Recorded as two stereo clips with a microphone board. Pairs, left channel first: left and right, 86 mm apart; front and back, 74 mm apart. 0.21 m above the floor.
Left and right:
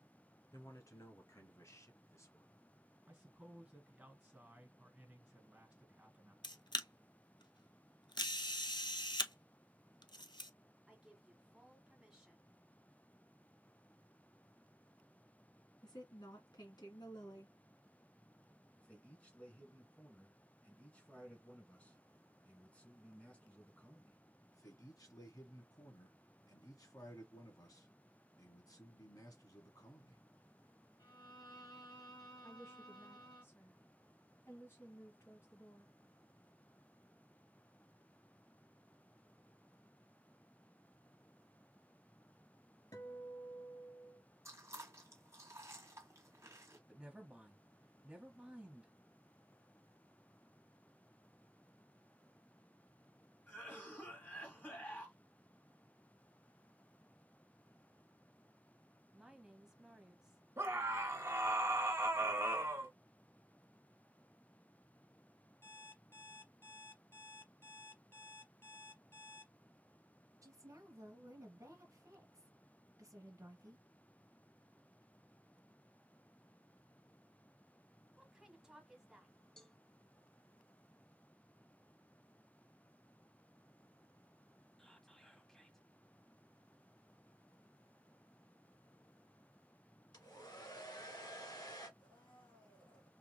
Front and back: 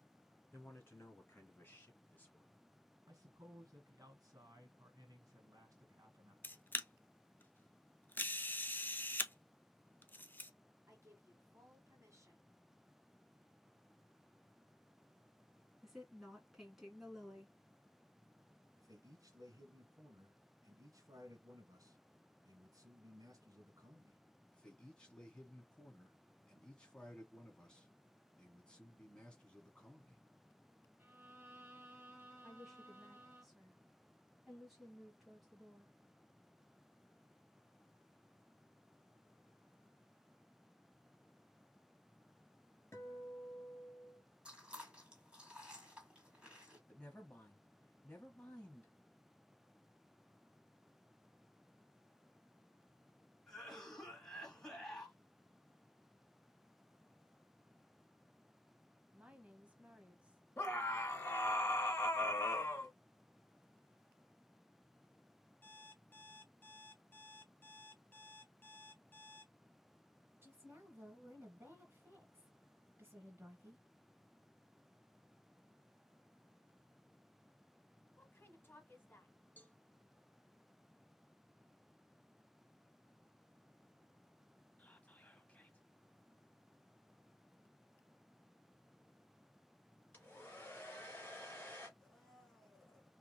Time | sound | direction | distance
0.5 | a man speaking | 50° left | 2.5 m
3.1 | a man speaking | 165° right | 2.5 m
6.4 | a camera shutter | 60° left | 0.6 m
10.9 | a woman speaking | 165° right | 2 m
15.8 | a woman speaking | 95° left | 2.5 m
18.8 | a man speaking | 160° left | 1.8 m
24.5 | a man speaking | 70° left | 1.9 m
31.0 | a violin | 120° left | 2.5 m
32.4 | a woman speaking | 95° left | 1.6 m
42.9 | a guitar | 55° left | 2 m
44.5 | chewing | 115° right | 1.9 m
46.9 | a woman speaking | 30° right | 1.1 m
53.5 | a cough | 70° left | 1.6 m
59.1 | a woman speaking | 160° right | 1.0 m
60.6 | a scream | 55° right | 1.3 m
65.6 | an alarm clock | 45° left | 1.0 m
70.4 | a woman speaking | 130° right | 1.5 m
78.2 | a woman speaking | 10° right | 1.3 m
79.6 | a cowbell | 15° left | 0.7 m
84.8 | whispering | 20° left | 1.0 m
90.1 | a hair dryer | 65° left | 2 m
92.0 | a blender | 85° left | 2 m